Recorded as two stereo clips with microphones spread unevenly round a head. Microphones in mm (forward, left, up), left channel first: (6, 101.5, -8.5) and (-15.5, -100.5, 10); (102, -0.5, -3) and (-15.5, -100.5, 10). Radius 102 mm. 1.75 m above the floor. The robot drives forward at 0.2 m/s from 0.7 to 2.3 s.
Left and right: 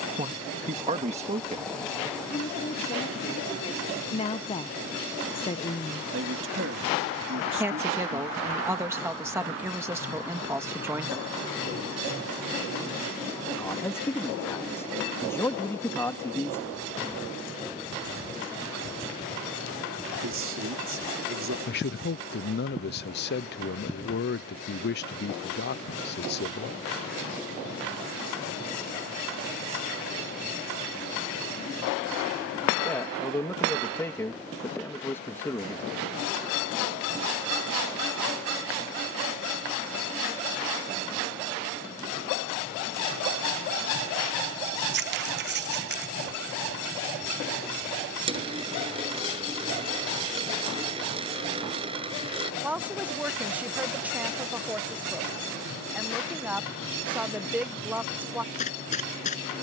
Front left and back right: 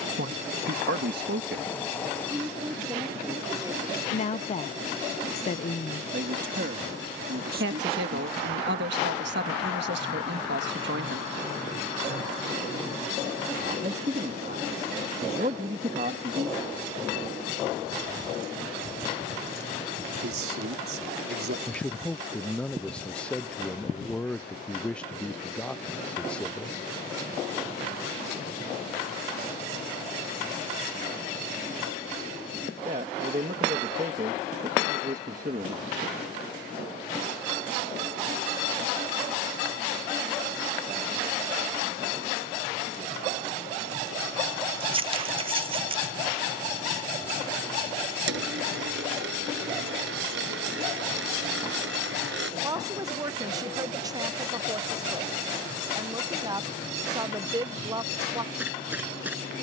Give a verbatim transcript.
Why, he's hardly spoken. Now then, said Amy. They returned. Patsy giggled, and the others felt a sudden irresistible impulse to join her. Let's give it a look. It's your duty to guard the inside. His seats, I should hope that none of us has said to him a word that we wish to be forgotten, said Sybil. Yeah, well, they're looking at the taking, but it was considering. She heard the tramp of a horse's hoof, and looking up, saw the big bluff squat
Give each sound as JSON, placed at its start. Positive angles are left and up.
{"t": 0.2, "sound": "a man speaking", "azimuth_deg": -150}
{"t": 2.3, "sound": "a woman speaking", "azimuth_deg": 145}
{"t": 4.1, "sound": "a woman speaking", "azimuth_deg": 30}
{"t": 6.1, "sound": "a man speaking", "azimuth_deg": -125}
{"t": 7.6, "sound": "a woman speaking", "azimuth_deg": -175}
{"t": 13.6, "sound": "a man speaking", "azimuth_deg": 165}
{"t": 20.2, "sound": "a man speaking", "azimuth_deg": -125}
{"t": 21.7, "sound": "a man speaking", "azimuth_deg": 125}
{"t": 32.9, "sound": "a man speaking", "azimuth_deg": 165}
{"t": 44.8, "sound": "scissors", "azimuth_deg": -100}
{"t": 48.3, "sound": "a dropped coin", "azimuth_deg": -160}
{"t": 52.6, "sound": "a woman speaking", "azimuth_deg": -160}
{"t": 58.5, "sound": "a gunshot", "azimuth_deg": 140}